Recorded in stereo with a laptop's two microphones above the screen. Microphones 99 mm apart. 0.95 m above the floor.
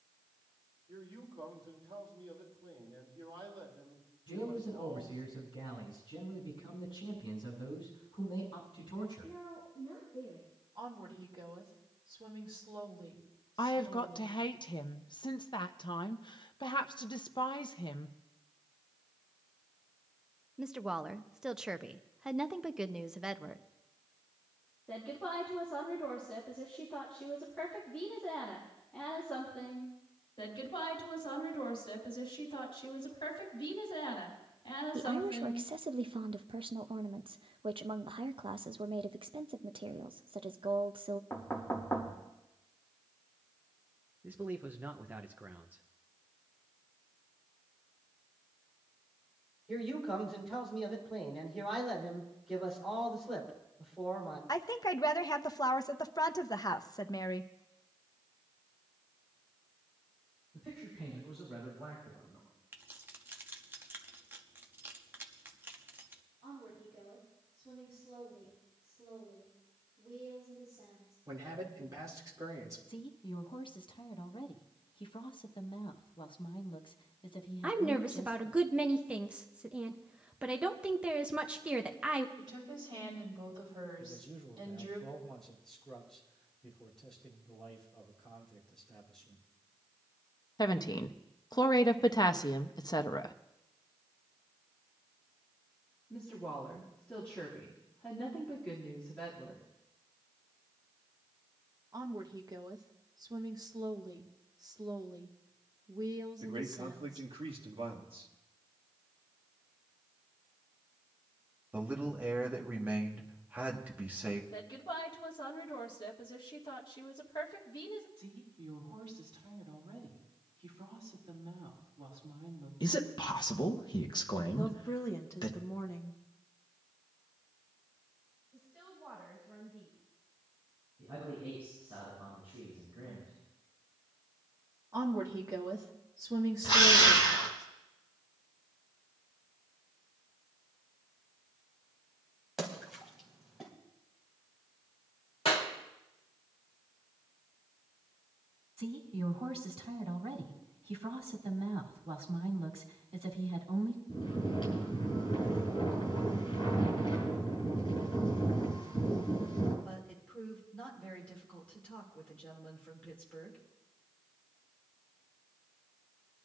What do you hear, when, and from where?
0.9 s a man speaking: 45° right (ahead or behind), 3.5 m
4.3 s a man speaking: 50° left (ahead or behind), 7 m
9.2 s a woman speaking: 30° left (ahead or behind), 6.5 m
10.8 s a woman speaking: 55° right (ahead or behind), 2.5 m
13.6 s a woman speaking: 50° left (ahead or behind), 0.6 m
20.6 s a woman speaking: 5° right (ahead or behind), 0.6 m
24.9 s a woman speaking: 15° left (ahead or behind), 1.8 m
30.4 s a woman speaking: 60° left (ahead or behind), 3.5 m
34.9 s a woman speaking: 60° right (ahead or behind), 0.5 m
41.3 s knocking: 20° left (ahead or behind), 1.7 m
44.2 s a man speaking: 15° right (ahead or behind), 0.6 m
49.7 s a man speaking: centre (ahead or behind), 3.5 m
54.5 s a woman speaking: 40° left (ahead or behind), 0.7 m
60.5 s a man speaking: centre (ahead or behind), 4 m
62.7 s keys jangling: 20° right (ahead or behind), 0.7 m
66.4 s a woman speaking: 5° right (ahead or behind), 6.5 m
71.3 s a man speaking: 35° right (ahead or behind), 2.5 m
72.9 s a woman speaking: 55° left (ahead or behind), 1.0 m
77.6 s a woman speaking: 10° right (ahead or behind), 0.6 m
82.4 s a woman speaking: 50° right (ahead or behind), 5 m
84.0 s a man speaking: 5° left (ahead or behind), 3 m
90.6 s a woman speaking: 40° left (ahead or behind), 0.7 m
96.1 s a woman speaking: 10° left (ahead or behind), 2 m
101.9 s a woman speaking: 40° right (ahead or behind), 0.9 m
106.4 s a man speaking: 60° right (ahead or behind), 1.7 m
111.7 s a man speaking: 15° right (ahead or behind), 1.3 m
114.5 s a woman speaking: 50° left (ahead or behind), 1.8 m
118.2 s a woman speaking: 55° right (ahead or behind), 2.5 m
122.8 s a man speaking: 50° left (ahead or behind), 0.9 m
124.6 s a woman speaking: 30° left (ahead or behind), 0.9 m
128.5 s a woman speaking: 5° right (ahead or behind), 4 m
131.0 s a man speaking: 20° right (ahead or behind), 7.5 m
134.9 s a woman speaking: 35° right (ahead or behind), 1.8 m
136.6 s a drill: 50° left (ahead or behind), 5 m
142.6 s a splash: centre (ahead or behind), 2 m
145.4 s a clap: 70° left (ahead or behind), 1.6 m
148.8 s a woman speaking: 80° right, 2.5 m
154.1 s snoring: 55° left (ahead or behind), 6.5 m
159.8 s a woman speaking: 15° left (ahead or behind), 2.5 m